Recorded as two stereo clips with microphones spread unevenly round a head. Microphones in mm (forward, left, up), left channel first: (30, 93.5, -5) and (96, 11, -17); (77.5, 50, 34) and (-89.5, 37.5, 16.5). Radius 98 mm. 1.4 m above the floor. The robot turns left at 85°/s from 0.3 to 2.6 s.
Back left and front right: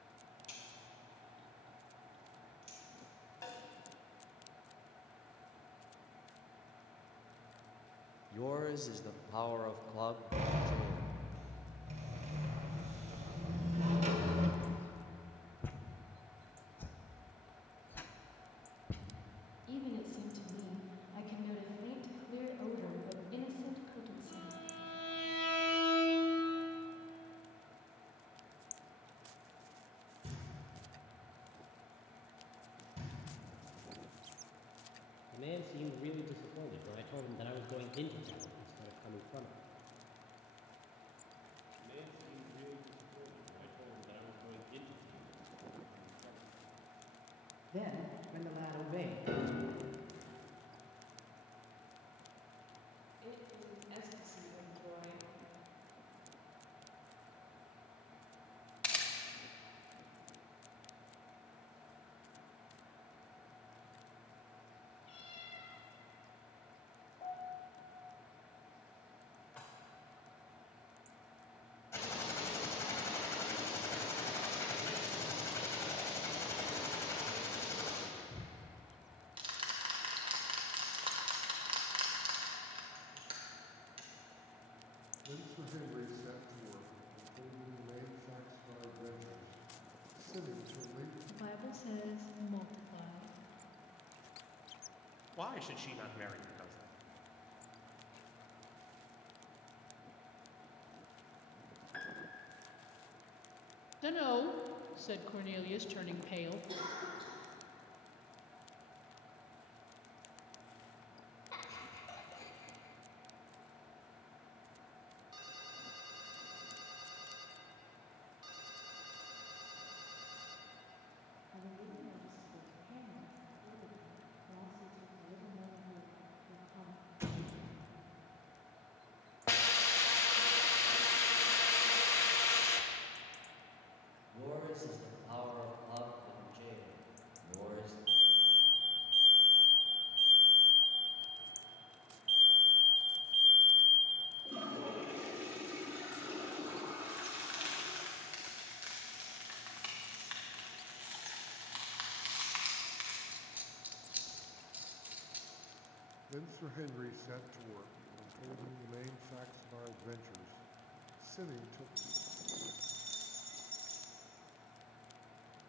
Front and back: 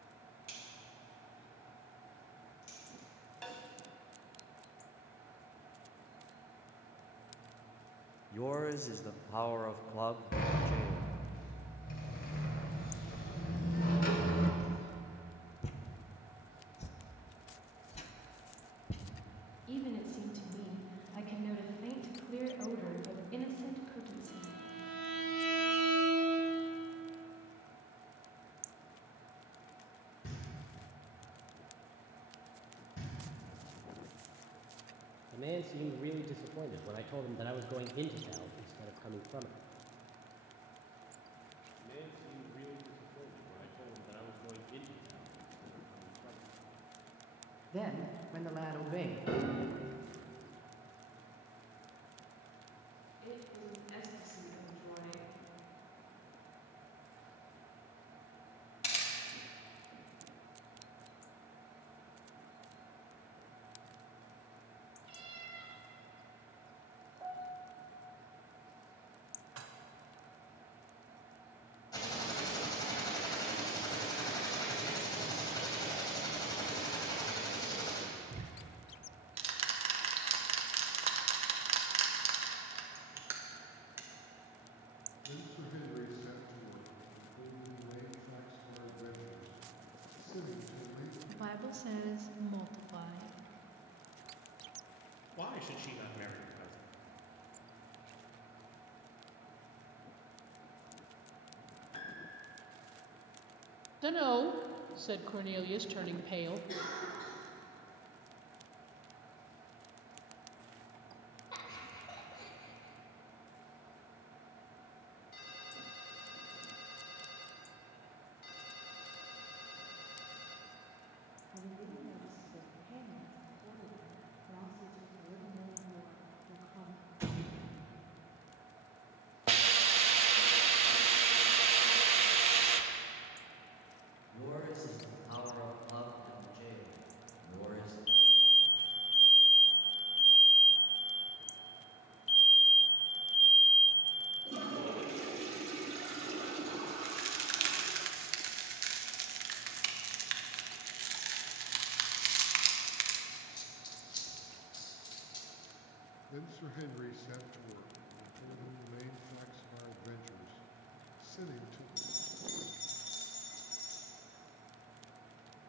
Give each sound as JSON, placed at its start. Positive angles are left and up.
{"t": 0.5, "sound": "a crack", "azimuth_deg": 150, "distance_m": 3.0}
{"t": 3.4, "sound": "a snare drum", "azimuth_deg": 85, "distance_m": 1.9}
{"t": 8.3, "sound": "a man speaking", "azimuth_deg": 80, "distance_m": 0.5}
{"t": 10.3, "sound": "a sliding door", "azimuth_deg": -45, "distance_m": 0.9}
{"t": 14.6, "sound": "a whoosh", "azimuth_deg": 55, "distance_m": 0.8}
{"t": 19.7, "sound": "a woman speaking", "azimuth_deg": 85, "distance_m": 2.0}
{"t": 24.3, "sound": "a violin", "azimuth_deg": 95, "distance_m": 4.5}
{"t": 30.2, "sound": "knocking", "azimuth_deg": -30, "distance_m": 3.0}
{"t": 35.3, "sound": "a man speaking", "azimuth_deg": 120, "distance_m": 0.6}
{"t": 41.8, "sound": "a man speaking", "azimuth_deg": -75, "distance_m": 1.0}
{"t": 47.7, "sound": "a man speaking", "azimuth_deg": -90, "distance_m": 1.0}
{"t": 49.3, "sound": "a piano", "azimuth_deg": -65, "distance_m": 1.9}
{"t": 53.2, "sound": "a woman speaking", "azimuth_deg": -25, "distance_m": 2.5}
{"t": 58.8, "sound": "a camera shutter", "azimuth_deg": 55, "distance_m": 1.8}
{"t": 65.0, "sound": "a cat meowing", "azimuth_deg": 125, "distance_m": 3.0}
{"t": 67.2, "sound": "a piano", "azimuth_deg": 110, "distance_m": 2.5}
{"t": 69.6, "sound": "dishes clattering", "azimuth_deg": -155, "distance_m": 0.9}
{"t": 71.9, "sound": "typing on a keyboard", "azimuth_deg": 70, "distance_m": 3.0}
{"t": 78.3, "sound": "ticking", "azimuth_deg": -115, "distance_m": 0.7}
{"t": 83.0, "sound": "crushing", "azimuth_deg": -100, "distance_m": 0.8}
{"t": 85.2, "sound": "a man speaking", "azimuth_deg": 10, "distance_m": 1.1}
{"t": 91.3, "sound": "a woman speaking", "azimuth_deg": 160, "distance_m": 0.8}
{"t": 95.4, "sound": "a man speaking", "azimuth_deg": 40, "distance_m": 1.3}
{"t": 101.9, "sound": "a piano", "azimuth_deg": 55, "distance_m": 1.1}
{"t": 104.0, "sound": "a woman speaking", "azimuth_deg": 120, "distance_m": 0.7}
{"t": 106.7, "sound": "a cough", "azimuth_deg": -15, "distance_m": 3.5}
{"t": 111.5, "sound": "laughter", "azimuth_deg": 70, "distance_m": 1.0}
{"t": 115.3, "sound": "a ringtone", "azimuth_deg": -5, "distance_m": 1.5}
{"t": 121.5, "sound": "a woman speaking", "azimuth_deg": -95, "distance_m": 0.9}
{"t": 127.2, "sound": "an explosion", "azimuth_deg": -100, "distance_m": 0.7}
{"t": 129.5, "sound": "a hiss", "azimuth_deg": 155, "distance_m": 0.7}
{"t": 134.3, "sound": "a man speaking", "azimuth_deg": -25, "distance_m": 1.8}
{"t": 138.1, "sound": "a fire alarm", "azimuth_deg": -55, "distance_m": 1.9}
{"t": 144.5, "sound": "a toilet flushing", "azimuth_deg": -125, "distance_m": 1.0}
{"t": 147.1, "sound": "a crack", "azimuth_deg": -135, "distance_m": 0.7}
{"t": 153.3, "sound": "a dropped coin", "azimuth_deg": 20, "distance_m": 1.0}
{"t": 156.3, "sound": "a man speaking", "azimuth_deg": 15, "distance_m": 0.5}
{"t": 162.0, "sound": "keys jangling", "azimuth_deg": -25, "distance_m": 1.3}